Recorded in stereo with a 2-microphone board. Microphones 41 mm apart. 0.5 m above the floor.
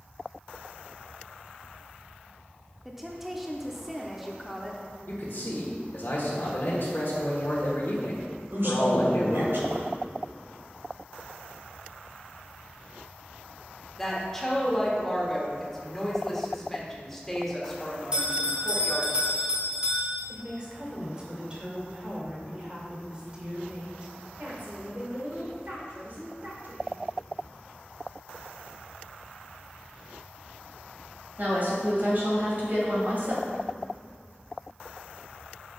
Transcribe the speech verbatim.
The temptation to sin, as you call it. You could see, as I saw, that Ed Express going north every evening. Who saw the new That cello-like largo with its noiseless suspension stays us for a moment in the courtyard. It makes covenants with eternal power on behalf of this dear thing. Fancy living in little factories and factories. Now I suppose I shall have to get one myself.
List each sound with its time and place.
2.9 s a woman speaking: 5° right (ahead or behind), 0.7 m
5.1 s a man speaking: 50° left (ahead or behind), 1.4 m
8.5 s a man speaking: 65° right (ahead or behind), 2.0 m
14.0 s a woman speaking: 5° left (ahead or behind), 1.4 m
18.1 s a bell: 25° right (ahead or behind), 1.7 m
20.3 s a woman speaking: 25° right (ahead or behind), 1.9 m
24.4 s a woman speaking: 50° right (ahead or behind), 2.0 m
31.4 s a woman speaking: 45° right (ahead or behind), 2.5 m